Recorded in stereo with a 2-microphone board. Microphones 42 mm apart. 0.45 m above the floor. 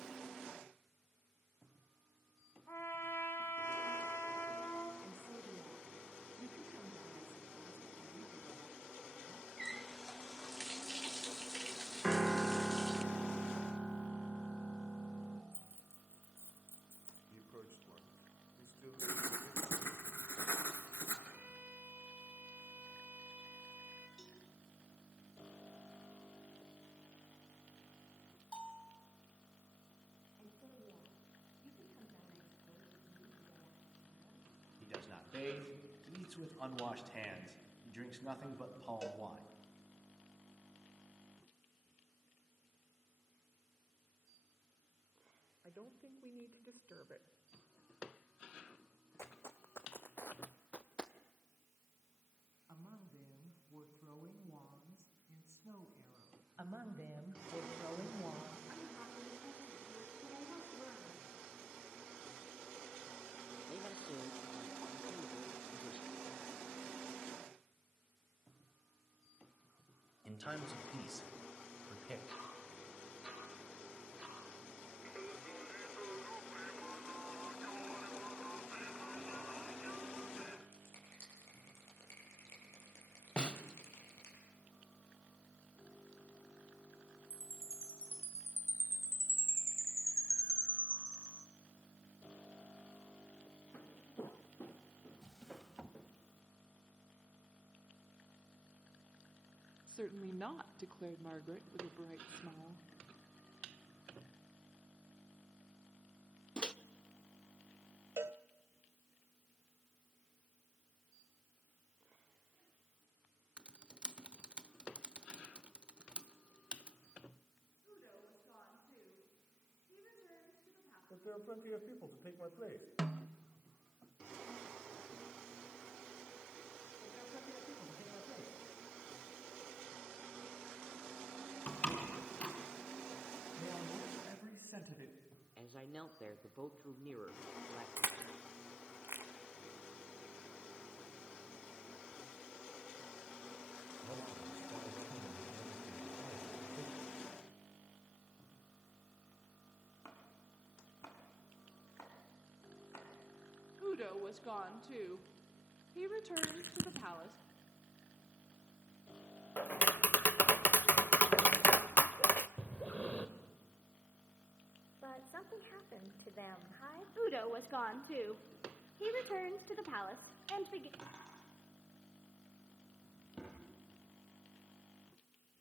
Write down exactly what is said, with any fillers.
He does not bathe, he eats with unwashed hands, he drinks nothing but palm wine. I don't think we need to disturb it. Among them were throwing wands and snow arrows. Among them were throwing wands. In times of peace, prepare. Certainly not, declared Margaret with a bright smile. Udo was gone too. He returned to the palace. But there are plenty of people to take my place. Of it. As I knelt there, the boat drew nearer. Black. Udo was gone too. He returned to the palace. Something happened to them. Hi. Udo was gone too. He returned to the palace and began.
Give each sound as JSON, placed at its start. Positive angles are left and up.
{"t": 2.7, "sound": "a trumpet", "side_deg": 70, "distance_m": 2.5}
{"t": 5.0, "sound": "a woman speaking", "side_deg": -70, "distance_m": 4.0}
{"t": 9.6, "sound": "a running tap", "side_deg": 5, "distance_m": 0.6}
{"t": 12.0, "sound": "a piano", "side_deg": 10, "distance_m": 2.5}
{"t": 15.5, "sound": "keys jangling", "side_deg": 65, "distance_m": 1.3}
{"t": 17.3, "sound": "a man speaking", "side_deg": -55, "distance_m": 2.5}
{"t": 19.0, "sound": "writing", "side_deg": 60, "distance_m": 2.5}
{"t": 21.2, "sound": "a violin", "side_deg": -35, "distance_m": 3.0}
{"t": 24.2, "sound": "a cowbell", "side_deg": 5, "distance_m": 5.0}
{"t": 28.5, "sound": "a bell", "side_deg": 30, "distance_m": 2.0}
{"t": 30.4, "sound": "a woman speaking", "side_deg": 35, "distance_m": 3.0}
{"t": 34.8, "sound": "a man speaking", "side_deg": -5, "distance_m": 3.5}
{"t": 39.0, "sound": "a cowbell", "side_deg": 10, "distance_m": 0.8}
{"t": 45.6, "sound": "a woman speaking", "side_deg": -45, "distance_m": 1.4}
{"t": 49.2, "sound": "footsteps", "side_deg": 75, "distance_m": 1.4}
{"t": 52.7, "sound": "a woman speaking", "side_deg": -80, "distance_m": 3.5}
{"t": 56.6, "sound": "a woman speaking", "side_deg": -45, "distance_m": 3.0}
{"t": 58.7, "sound": "a woman speaking", "side_deg": -55, "distance_m": 4.5}
{"t": 63.7, "sound": "a man speaking", "side_deg": -15, "distance_m": 0.8}
{"t": 70.2, "sound": "a man speaking", "side_deg": 10, "distance_m": 2.0}
{"t": 72.3, "sound": "ticking", "side_deg": -25, "distance_m": 6.5}
{"t": 75.0, "sound": "singing", "side_deg": -10, "distance_m": 1.5}
{"t": 80.7, "sound": "a finger snap", "side_deg": 70, "distance_m": 8.5}
{"t": 83.4, "sound": "a snare drum", "side_deg": 25, "distance_m": 1.6}
{"t": 87.3, "sound": "a chime", "side_deg": -75, "distance_m": 2.5}
{"t": 93.7, "sound": "footsteps", "side_deg": 50, "distance_m": 1.2}
{"t": 95.2, "sound": "a drawer", "side_deg": 10, "distance_m": 1.4}
{"t": 99.9, "sound": "a woman speaking", "side_deg": -15, "distance_m": 0.8}
{"t": 106.6, "sound": "a microwave", "side_deg": 25, "distance_m": 0.5}
{"t": 108.2, "sound": "a cowbell", "side_deg": -85, "distance_m": 0.7}
{"t": 113.6, "sound": "typing on a keyboard", "side_deg": -20, "distance_m": 1.1}
{"t": 117.8, "sound": "a woman speaking", "side_deg": 80, "distance_m": 7.5}
{"t": 121.1, "sound": "a man speaking", "side_deg": 60, "distance_m": 2.5}
{"t": 123.0, "sound": "a snare drum", "side_deg": -10, "distance_m": 0.7}
{"t": 127.0, "sound": "a man speaking", "side_deg": -50, "distance_m": 4.5}
{"t": 131.7, "sound": "a door slam", "side_deg": 35, "distance_m": 3.5}
{"t": 133.6, "sound": "a man speaking", "side_deg": -70, "distance_m": 3.5}
{"t": 135.6, "sound": "a man speaking", "side_deg": 25, "distance_m": 1.2}
{"t": 138.0, "sound": "crushing", "side_deg": -65, "distance_m": 1.5}
{"t": 144.0, "sound": "a man speaking", "side_deg": -70, "distance_m": 7.0}
{"t": 150.1, "sound": "chopping", "side_deg": 80, "distance_m": 3.5}
{"t": 153.8, "sound": "a woman speaking", "side_deg": 20, "distance_m": 1.1}
{"t": 156.4, "sound": "a crack", "side_deg": -70, "distance_m": 1.2}
{"t": 159.6, "sound": "tapping", "side_deg": 40, "distance_m": 0.5}
{"t": 162.6, "sound": "breathing", "side_deg": 35, "distance_m": 1.5}
{"t": 165.0, "sound": "a woman speaking", "side_deg": 55, "distance_m": 1.7}
{"t": 167.2, "sound": "a woman speaking", "side_deg": 40, "distance_m": 1.0}
{"t": 171.0, "sound": "a drawer", "side_deg": 20, "distance_m": 8.0}